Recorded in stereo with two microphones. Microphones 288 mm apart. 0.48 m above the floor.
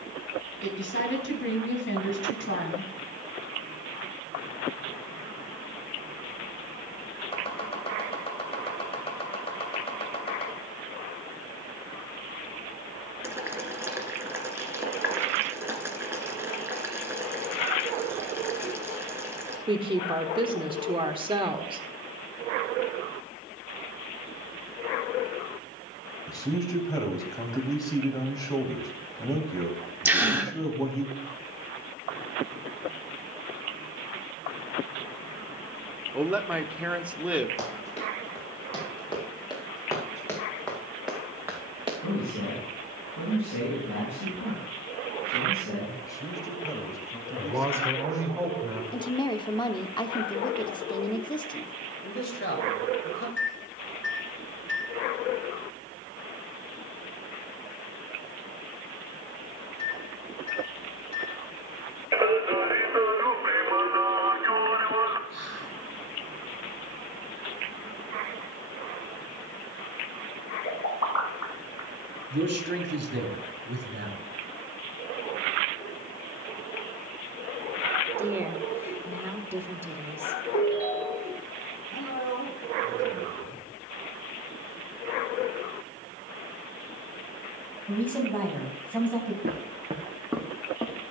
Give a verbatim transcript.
It decided to bring the offenders to trial. We keep our business to ourselves. As soon as Geppetto was comfortably seated on his shoulders, Pinocchio wasn't sure of what he... Oh, let my parents live. What he said? Let him say the gladdest he might. Then said... As soon as Geppetto was comfortably... It was her only hope now. And to marry for money, I think the wickedest thing in existence. In this travel, the couple... Your strength is there, with them. Dear, and how different it is. Hello, little boy. A recent writer sums up his...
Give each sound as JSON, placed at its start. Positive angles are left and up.
{"t": 0.6, "sound": "a woman speaking", "side_deg": 45, "distance_m": 3.0}
{"t": 7.3, "sound": "chopping", "side_deg": 20, "distance_m": 2.5}
{"t": 13.2, "sound": "boiling", "side_deg": -10, "distance_m": 1.8}
{"t": 19.7, "sound": "a woman speaking", "side_deg": -15, "distance_m": 1.2}
{"t": 26.3, "sound": "a man speaking", "side_deg": 15, "distance_m": 3.0}
{"t": 30.1, "sound": "a gasp", "side_deg": -5, "distance_m": 1.2}
{"t": 36.1, "sound": "a man speaking", "side_deg": -5, "distance_m": 0.7}
{"t": 37.6, "sound": "running footsteps", "side_deg": 25, "distance_m": 7.0}
{"t": 42.0, "sound": "a man speaking", "side_deg": 70, "distance_m": 6.0}
{"t": 46.0, "sound": "a man speaking", "side_deg": 10, "distance_m": 2.0}
{"t": 47.4, "sound": "a man speaking", "side_deg": -10, "distance_m": 1.5}
{"t": 48.9, "sound": "a woman speaking", "side_deg": 15, "distance_m": 0.8}
{"t": 52.0, "sound": "a man speaking", "side_deg": 45, "distance_m": 2.5}
{"t": 53.4, "sound": "a microwave", "side_deg": -40, "distance_m": 1.7}
{"t": 59.8, "sound": "a microwave", "side_deg": -65, "distance_m": 1.9}
{"t": 62.1, "sound": "singing", "side_deg": -15, "distance_m": 1.0}
{"t": 65.3, "sound": "whispering", "side_deg": -60, "distance_m": 2.5}
{"t": 70.6, "sound": "a pop", "side_deg": 65, "distance_m": 2.5}
{"t": 72.3, "sound": "a man speaking", "side_deg": -40, "distance_m": 2.5}
{"t": 78.2, "sound": "a woman speaking", "side_deg": -10, "distance_m": 1.2}
{"t": 80.5, "sound": "a ringtone", "side_deg": 55, "distance_m": 6.5}
{"t": 81.9, "sound": "a man speaking", "side_deg": 60, "distance_m": 4.5}
{"t": 87.9, "sound": "a woman speaking", "side_deg": 5, "distance_m": 3.5}
{"t": 89.4, "sound": "footsteps", "side_deg": -35, "distance_m": 2.5}